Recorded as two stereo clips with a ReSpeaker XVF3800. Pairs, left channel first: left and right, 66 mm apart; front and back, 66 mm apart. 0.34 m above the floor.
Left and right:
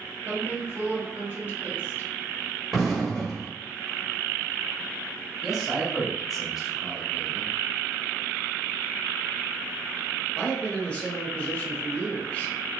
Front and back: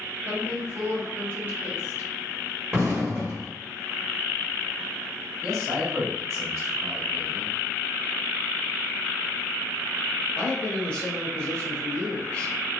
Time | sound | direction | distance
0.2 | a woman speaking | 135° right | 1.5 m
2.7 | an explosion | 175° right | 1.2 m
5.4 | a man speaking | 175° right | 1.1 m
10.3 | a man speaking | 50° left | 1.3 m